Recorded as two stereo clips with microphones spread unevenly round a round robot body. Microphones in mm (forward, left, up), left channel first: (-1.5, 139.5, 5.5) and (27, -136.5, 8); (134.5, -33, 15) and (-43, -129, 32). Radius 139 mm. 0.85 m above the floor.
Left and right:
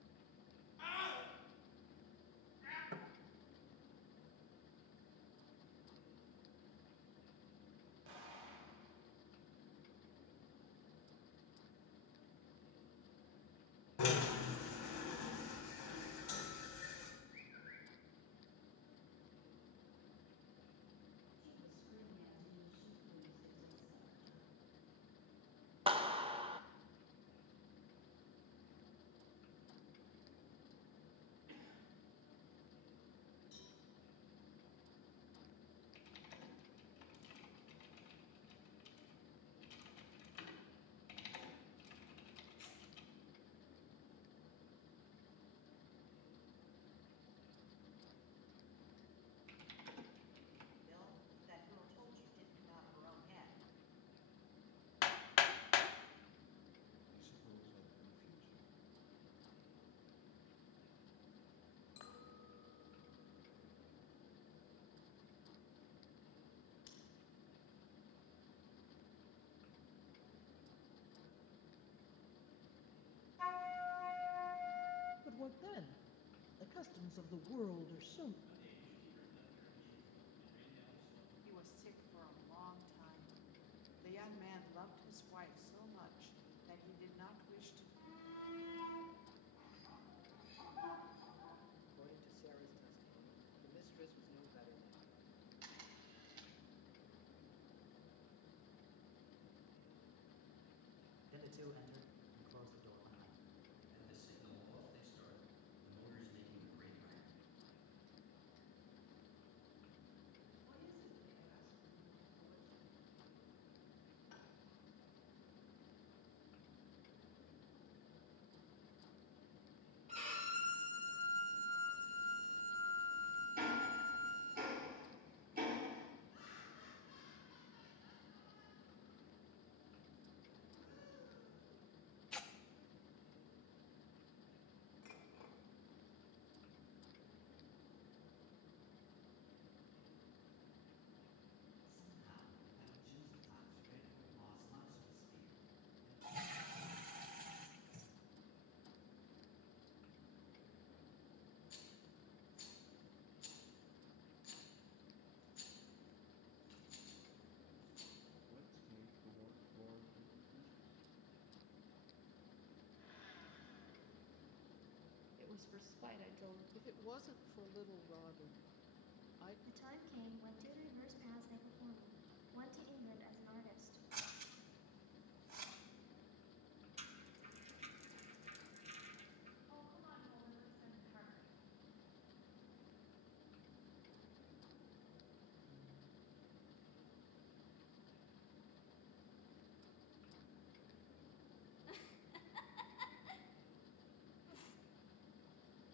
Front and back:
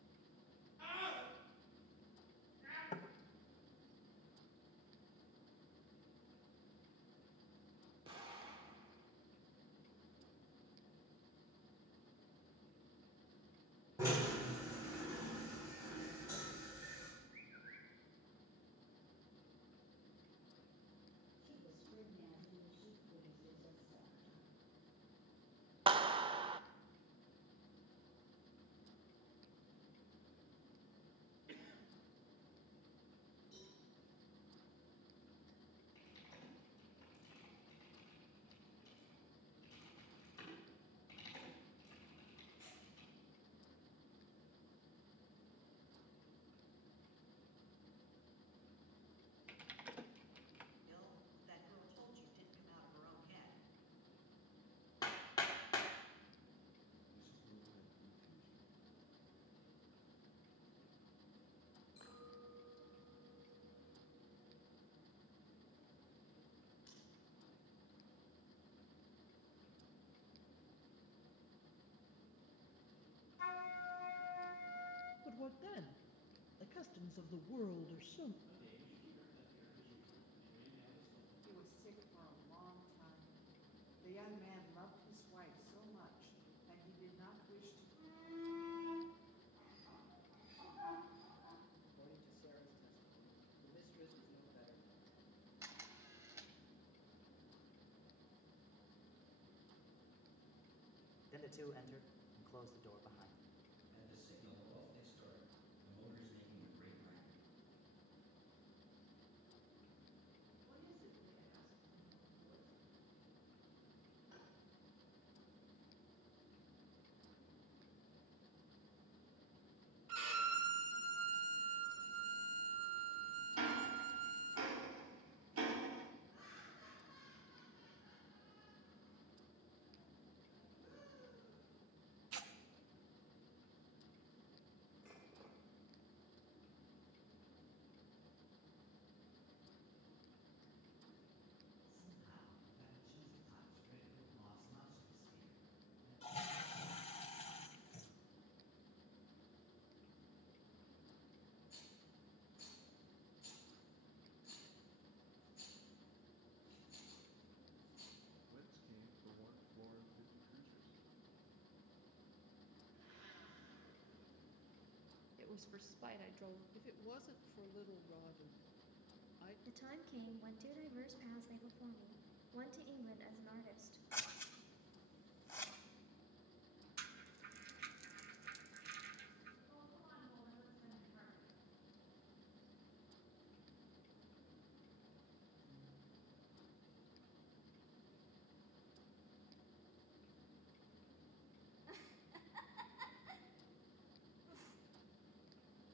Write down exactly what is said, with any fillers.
But what then? The customs of the world are so... He was sick for a long time. The young man loved his wife so much that he did not wish to... According to Sarah's testimony, the mistress was no better than her. Then the two entered and closed the door behind them. At the signal, off they started, the motors making a great racket. What is it, they asked? It was for spite I drove. If it wasn't for little Roger, I... The time came when two diverse paths lay before me. One to England as an artist. Oh, come on, Nolan, let's spend the car.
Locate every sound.
0.8 s a scream: 130° left, 8 m; by 2.8 s 120° left, 7 m
2.9 s knocking: 30° right, 1.1 m
8.1 s an explosion: 85° right, 2 m
14.0 s a drill: 130° left, 5 m
17.3 s a bird: 170° left, 2.5 m
21.4 s a woman speaking: 130° left, 8.5 m
25.9 s a clap: 120° right, 0.7 m
31.5 s a cough: 125° right, 4 m
33.5 s a cowbell: 120° left, 10 m
36.0 s typing on a keyboard: 105° left, 3 m
42.6 s tearing paper: 125° left, 5 m
49.5 s typing on a keyboard: 65° right, 1.2 m
50.9 s a man speaking: 145° right, 4 m
55.0 s hammering: 105° left, 1.2 m
57.1 s a man speaking: 75° left, 1.0 m
62.0 s a clink: 95° left, 3 m
66.9 s scissors: 115° left, 4.5 m
73.4 s a flute: 5° left, 0.9 m
75.2 s a woman speaking: 25° left, 0.6 m
78.4 s a man speaking: 125° left, 9.5 m
81.5 s a woman speaking: 110° left, 2.5 m
88.0 s a shout: 125° left, 6 m
91.8 s a man speaking: 70° left, 1.6 m
95.6 s a camera shutter: 75° right, 1.6 m
101.3 s a man speaking: 50° right, 2.5 m
103.9 s a man speaking: 140° left, 7 m
110.6 s a woman speaking: 130° left, 5.5 m
114.3 s tapping: 130° left, 5.5 m
120.1 s a violin: 150° right, 3 m
123.6 s ticking: 145° right, 2 m
126.3 s laughter: 110° left, 9.5 m
132.3 s tearing paper: 175° right, 0.9 m
135.0 s dishes clattering: 125° left, 2.5 m
141.9 s a man speaking: 110° left, 9 m
146.2 s a toilet flushing: 30° right, 0.9 m
151.7 s a rattle: 130° left, 5.5 m
158.5 s a man speaking: 150° right, 1.2 m
162.9 s a blender: straight behind, 2.5 m
165.4 s a woman speaking: 130° right, 1.1 m
166.7 s a woman speaking: 25° left, 0.7 m
169.7 s a woman speaking: 110° right, 1.7 m
174.1 s scissors: 50° right, 2.5 m
177.0 s a rattle: 145° right, 0.8 m
179.7 s a woman speaking: 120° left, 4.5 m
185.6 s a guitar: 110° left, 8 m
191.9 s a giggle: 140° left, 1.0 m